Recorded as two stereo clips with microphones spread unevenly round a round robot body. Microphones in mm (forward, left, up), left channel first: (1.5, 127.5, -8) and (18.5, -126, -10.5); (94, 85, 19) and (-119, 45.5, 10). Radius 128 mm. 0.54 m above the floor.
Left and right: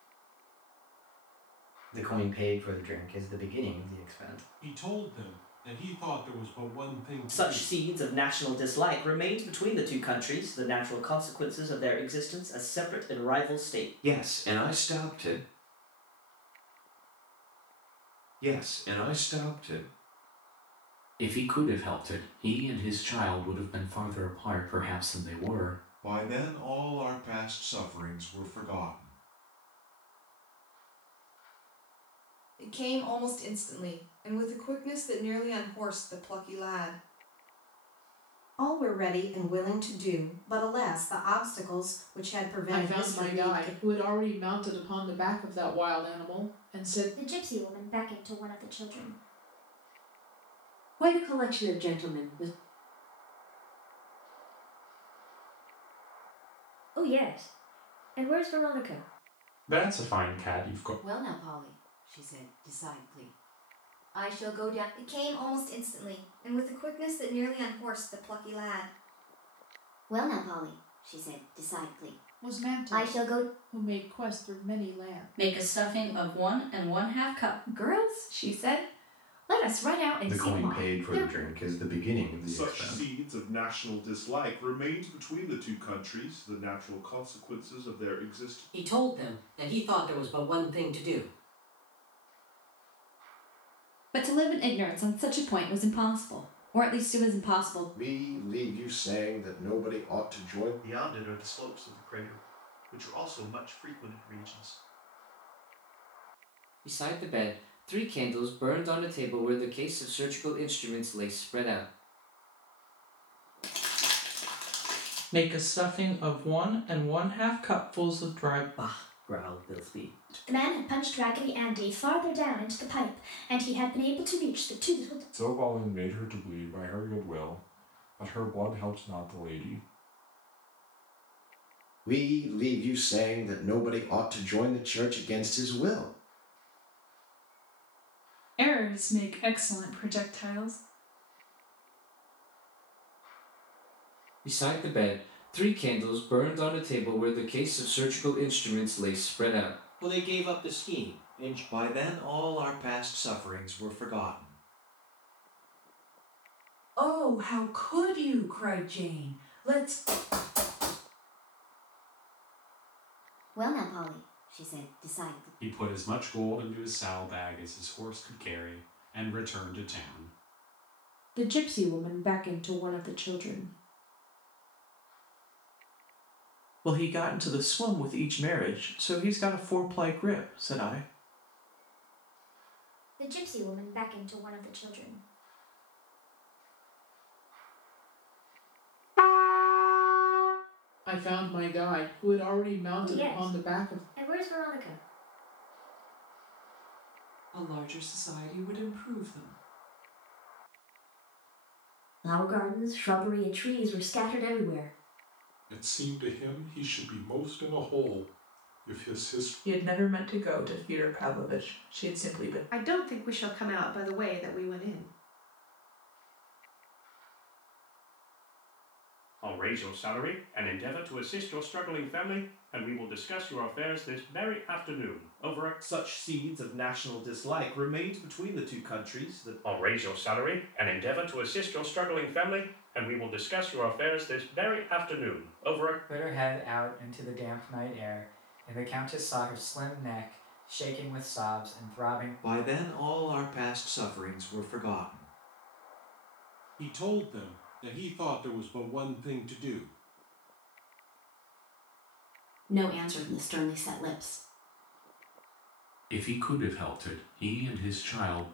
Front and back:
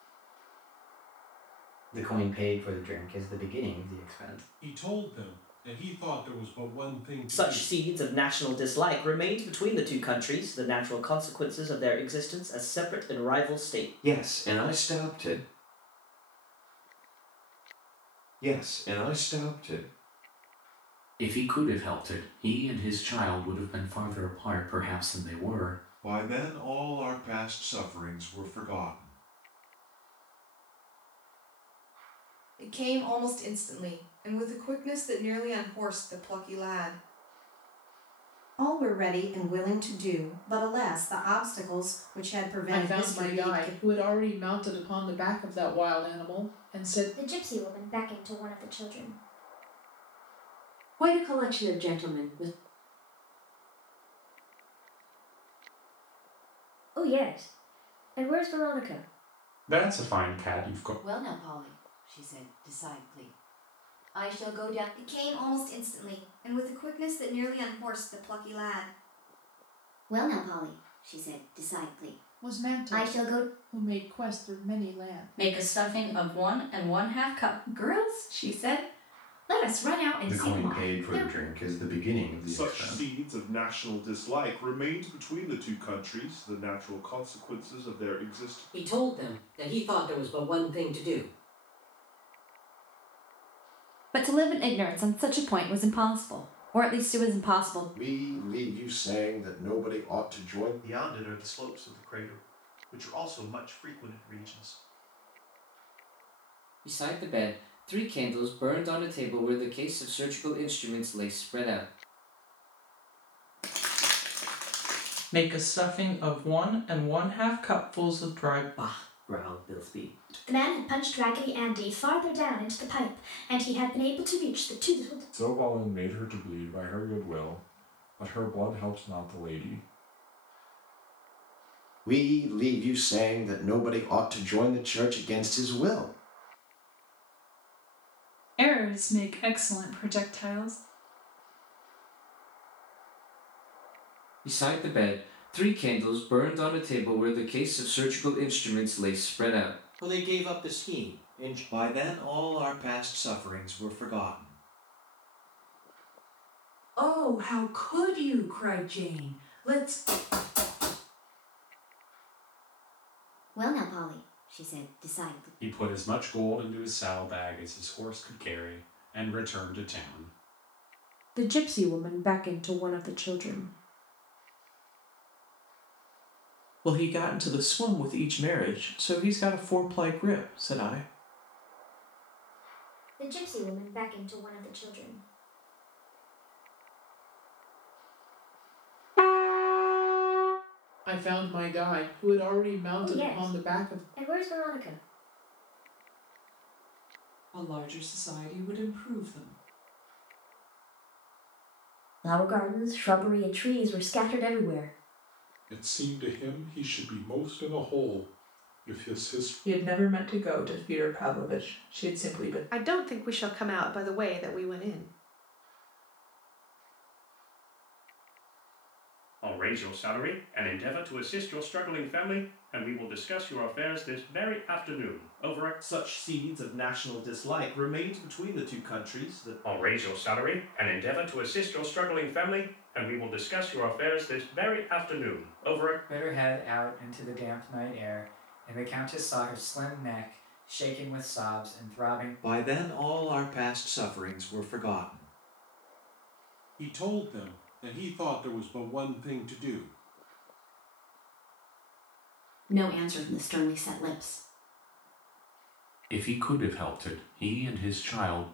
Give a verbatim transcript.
The coin paid for the drink is the beginning of the expense. He told them, and he thought there was but one thing to Such do. Seeds of national dislike remained between the two countries, the natural consequences of their existence as separate and rival states. Yes, and I stopped it. Yes, and I stopped it. If he could have helped it, he and his child would have been farther apart perhaps than they were. By then all our past sufferings were forgotten. It came almost instantly, and with a quickness that nearly unhorsed the plucky lad. All were ready and willing to do, but alas, the obstacles which had prevented I found my guide, who had already mounted upon the back of that wild animal, and said, The gypsy woman beckoned to one of the children. Quite a collection of gentlemen. Oh, yes. And where's Veronica? That's a fine cat you've got. Well now, Polly, she said decidedly. I shall go down. It came almost instantly, and with a quickness that nearly unhorsed the plucky lad. Well now, Polly, she said decidedly. Was Mantle, I shall go, who made quest through many lands. Make a stuffing of one and one half cup. Girls, she said, let us run out and the see them all. The coin paid for They're... the drink is the beginning of the Such expense. Seeds of national dislike remained between the two countries, the natural consequences of their existence. He told them, and he thought there was but one thing to do. But to live in ignorance on such a point was impossible. Or at least it was impossible. Me leave you saying that nobody ought to join? Beyond it are the slopes of the crater, which are also much frequented regions. Beside the bed, three candles burned on a table where the case of surgical instruments lay spread out. Make a stuffing of one and one half cupfuls of dry... Bah, growled Billsby. The man had punched Raggedy Andy farther down into the pipe, and he had been able to reach the two little... So Balin made her to bleed by her good will, but her blood helped not the lady. We leave you saying that nobody ought to join the church against his will. Arrows make excellent projectiles. Beside the bed, three candles burned on a table where the case of surgical instruments lay spread out. Well, they gave up the scheme, and by then all our past sufferings were forgotten. Oh, how could you? Cried Jane. Let's... Well now, Polly, she said decidedly. He put as much gold into his saddlebag as his horse could carry, and returned to town. The gypsy woman beckoned to one of the children. Well, he got into the swim with each marriage, so he's got a four-ply grip, said I. The gypsy woman beckoned to one of the children. I found my guide, who had already mounted oh, yes. upon the back of... And where's Veronica? A larger society would improve them. Flower gardens, shrubbery, and trees were scattered everywhere. It seemed to him he should be most in a hole if his history... He had never meant to go to Fyodor Pavlovich. She had simply been... I don't think we shall come out by the way that we went in. I'll raise your salary and endeavour to assist your struggling family, and we will discuss your affairs this very afternoon. Over at such seeds of national dislike remained between the two countries that... I'll raise your salary and endeavour to assist your struggling family, and we will discuss your affairs this very afternoon. Over at... Put her head out into the damp night air, and the Countess saw her slim neck shaking with sobs and throbbing. By then all our past sufferings were forgotten. He told them that he thought there was but one thing to do. No answer from the sternly set lips. If he could have helped it, he and his child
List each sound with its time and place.
1.9 s a man speaking: 90° right, 1.4 m
4.6 s a man speaking: 10° right, 2.0 m
7.3 s a man speaking: 70° left, 1.0 m
14.0 s a man speaking: 70° right, 1.1 m
18.4 s a man speaking: 65° right, 1.1 m
21.2 s a man speaking: 130° right, 1.1 m
26.0 s a man speaking: 130° right, 0.9 m
32.6 s a woman speaking: 160° left, 1.1 m
38.6 s a woman speaking: 155° left, 1.1 m
42.7 s a woman speaking: 25° right, 1.7 m
47.2 s a woman speaking: 40° right, 1.9 m
51.0 s a woman speaking: 155° left, 1.1 m
57.0 s a woman speaking: 115° right, 0.6 m
59.7 s a man speaking: 150° left, 1.2 m
61.0 s a woman speaking: 85° right, 1.9 m
65.0 s a woman speaking: straight ahead, 1.2 m
70.1 s a woman speaking: 160° right, 0.8 m
72.4 s a woman speaking: 120° right, 0.7 m
75.4 s a woman speaking: 35° right, 2.0 m
77.7 s a woman speaking: 5° right, 1.0 m
80.3 s a man speaking: 20° left, 1.7 m
82.5 s a man speaking: 50° left, 1.5 m
88.7 s a man speaking: 75° right, 1.4 m
94.1 s a woman speaking: 120° left, 0.7 m
98.0 s a man speaking: 80° left, 1.0 m
100.8 s a man speaking: 60° right, 1.9 m
106.8 s a man speaking: 130° right, 0.7 m
113.6 s crumpling: 75° left, 0.6 m
115.3 s a woman speaking: 20° right, 1.0 m
118.8 s a man speaking: 25° left, 1.3 m
120.5 s a woman speaking: 40° left, 1.5 m
125.3 s a man speaking: 5° right, 1.9 m
132.1 s a man speaking: 100° left, 1.3 m
138.6 s a woman speaking: 45° left, 1.0 m
144.4 s a man speaking: 15° left, 1.0 m
150.0 s a man speaking: 145° left, 0.9 m
151.7 s a man speaking: 140° right, 0.9 m
157.0 s a woman speaking: 20° right, 2 m
160.1 s running footsteps: 5° right, 1.5 m
163.6 s a woman speaking: 20° left, 0.7 m
165.6 s a man speaking: 5° right, 1.9 m
171.4 s a woman speaking: 65° left, 0.6 m
176.8 s a woman speaking: 20° left, 0.6 m
183.2 s a woman speaking: 70° right, 1.6 m
189.2 s a trumpet: 75° left, 0.6 m
191.1 s a woman speaking: 160° left, 0.9 m
193.0 s a woman speaking: 55° right, 1.3 m
197.5 s a woman speaking: 90° right, 1.5 m
202.2 s a woman speaking: 85° left, 1.2 m
205.7 s a man speaking: 85° right, 1.2 m
209.7 s a woman speaking: 90° right, 1.3 m
212.7 s a woman speaking: 105° left, 0.7 m
219.4 s a man speaking: 25° left, 1.1 m
225.8 s a man speaking: 30° right, 0.8 m
229.6 s a man speaking: 20° right, 1.7 m
236.1 s a man speaking: 10° left, 1.8 m
242.4 s a man speaking: 50° left, 1.0 m
246.8 s a man speaking: 120° right, 0.8 m
252.7 s a woman speaking: 20° right, 1.4 m
256.1 s a man speaking: 95° left, 1.0 m